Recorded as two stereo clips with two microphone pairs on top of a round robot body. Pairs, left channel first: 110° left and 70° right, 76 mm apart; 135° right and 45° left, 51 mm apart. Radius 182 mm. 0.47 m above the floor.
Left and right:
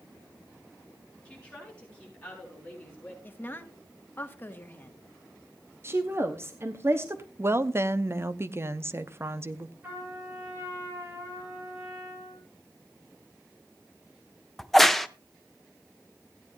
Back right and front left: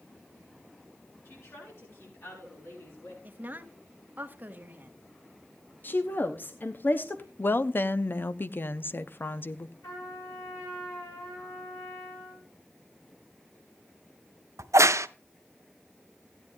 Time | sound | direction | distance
1.2 | a woman speaking | 175° right | 5.5 m
3.2 | a woman speaking | 70° left | 1.5 m
5.8 | a woman speaking | 110° right | 1.1 m
7.4 | a woman speaking | 115° right | 0.8 m
9.8 | a trumpet | 130° right | 9 m
14.6 | a crack | 25° left | 0.6 m